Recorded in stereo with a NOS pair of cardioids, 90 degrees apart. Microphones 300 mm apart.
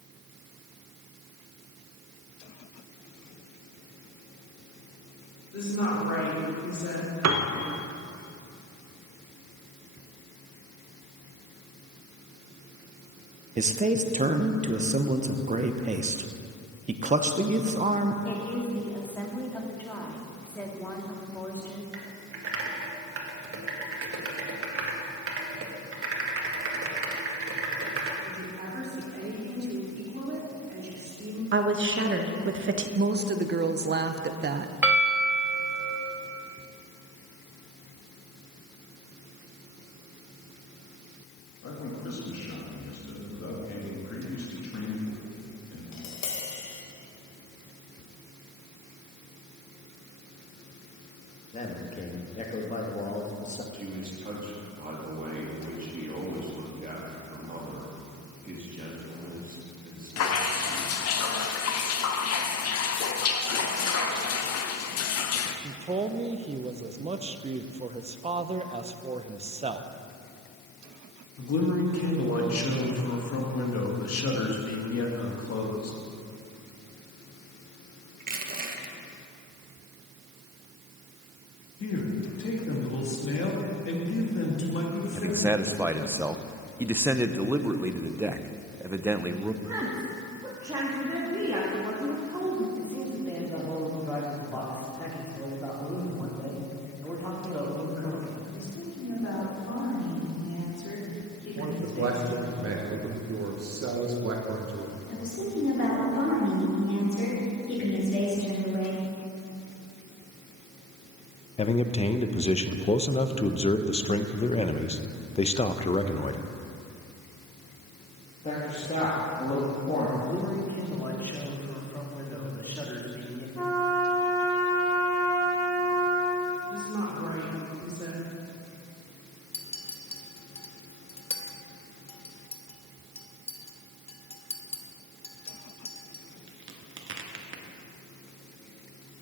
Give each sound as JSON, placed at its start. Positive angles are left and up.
{"t": 5.5, "sound": "a woman speaking", "azimuth_deg": 35, "distance_m": 4.0}
{"t": 7.2, "sound": "a piano", "azimuth_deg": -60, "distance_m": 0.9}
{"t": 13.6, "sound": "a man speaking", "azimuth_deg": -25, "distance_m": 0.8}
{"t": 18.2, "sound": "a woman speaking", "azimuth_deg": 5, "distance_m": 2.0}
{"t": 21.9, "sound": "typing on a keyboard", "azimuth_deg": -45, "distance_m": 1.7}
{"t": 28.2, "sound": "a woman speaking", "azimuth_deg": -35, "distance_m": 3.0}
{"t": 31.5, "sound": "a woman speaking", "azimuth_deg": -40, "distance_m": 0.9}
{"t": 33.0, "sound": "a woman speaking", "azimuth_deg": -35, "distance_m": 0.7}
{"t": 34.8, "sound": "a bell", "azimuth_deg": -5, "distance_m": 1.7}
{"t": 41.6, "sound": "a man speaking", "azimuth_deg": 50, "distance_m": 2.5}
{"t": 45.9, "sound": "tapping", "azimuth_deg": 70, "distance_m": 1.5}
{"t": 51.5, "sound": "a man speaking", "azimuth_deg": 25, "distance_m": 1.7}
{"t": 53.7, "sound": "a man speaking", "azimuth_deg": -30, "distance_m": 2.5}
{"t": 60.2, "sound": "dripping", "azimuth_deg": 55, "distance_m": 0.8}
{"t": 65.6, "sound": "a man speaking", "azimuth_deg": -20, "distance_m": 0.6}
{"t": 71.4, "sound": "a man speaking", "azimuth_deg": 50, "distance_m": 1.6}
{"t": 78.2, "sound": "crushing", "azimuth_deg": -30, "distance_m": 1.1}
{"t": 81.8, "sound": "a man speaking", "azimuth_deg": 45, "distance_m": 1.9}
{"t": 85.2, "sound": "a man speaking", "azimuth_deg": -10, "distance_m": 0.6}
{"t": 89.6, "sound": "a woman speaking", "azimuth_deg": -15, "distance_m": 1.9}
{"t": 92.8, "sound": "a man speaking", "azimuth_deg": 5, "distance_m": 4.0}
{"t": 98.4, "sound": "a woman speaking", "azimuth_deg": 55, "distance_m": 4.0}
{"t": 101.6, "sound": "a man speaking", "azimuth_deg": -55, "distance_m": 1.2}
{"t": 105.1, "sound": "a woman speaking", "azimuth_deg": 45, "distance_m": 4.0}
{"t": 111.6, "sound": "a man speaking", "azimuth_deg": 20, "distance_m": 0.6}
{"t": 118.4, "sound": "a man speaking", "azimuth_deg": 25, "distance_m": 2.5}
{"t": 120.2, "sound": "a man speaking", "azimuth_deg": 5, "distance_m": 2.5}
{"t": 123.6, "sound": "a trumpet", "azimuth_deg": 10, "distance_m": 2.0}
{"t": 126.7, "sound": "a woman speaking", "azimuth_deg": -15, "distance_m": 3.5}
{"t": 129.5, "sound": "a clink", "azimuth_deg": 20, "distance_m": 1.0}
{"t": 136.5, "sound": "a crack", "azimuth_deg": -40, "distance_m": 1.2}